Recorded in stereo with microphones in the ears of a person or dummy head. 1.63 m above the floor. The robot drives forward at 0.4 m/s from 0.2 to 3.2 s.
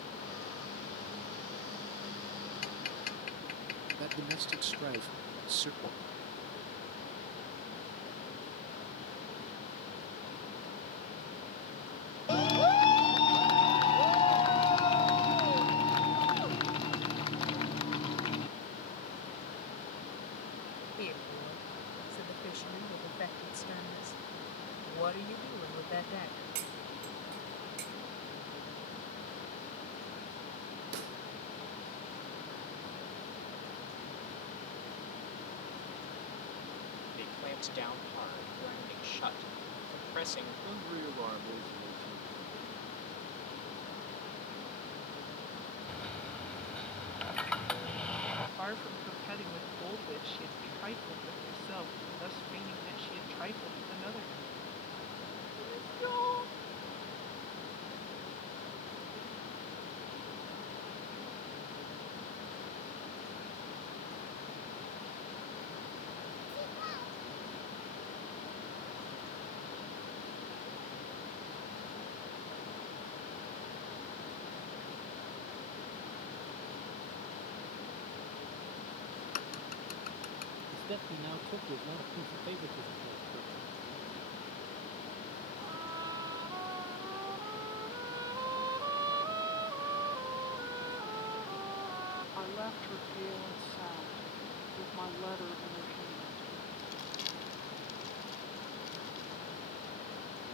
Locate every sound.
2.6 s ticking: 45° left (ahead or behind)
4.0 s a man speaking: 65° right (ahead or behind)
5.8 s a whoosh: 40° left (ahead or behind)
12.3 s a clap: 35° left (ahead or behind)
21.0 s a woman speaking: 50° left (ahead or behind)
26.6 s cutlery clinking: 45° right (ahead or behind)
30.9 s a pop: 60° right (ahead or behind)
37.2 s a man speaking: 60° left (ahead or behind)
40.6 s a man speaking: 40° right (ahead or behind)
45.9 s a microwave: 5° left (ahead or behind)
48.6 s a woman speaking: centre (ahead or behind)
55.6 s crying: 20° left (ahead or behind)
66.5 s a child speaking: 55° left (ahead or behind)
79.2 s a crack: 45° left (ahead or behind)
80.7 s a man speaking: 40° right (ahead or behind)
85.6 s a trumpet: 25° right (ahead or behind)
92.3 s a woman speaking: 5° left (ahead or behind)
96.8 s crumpling: 55° left (ahead or behind)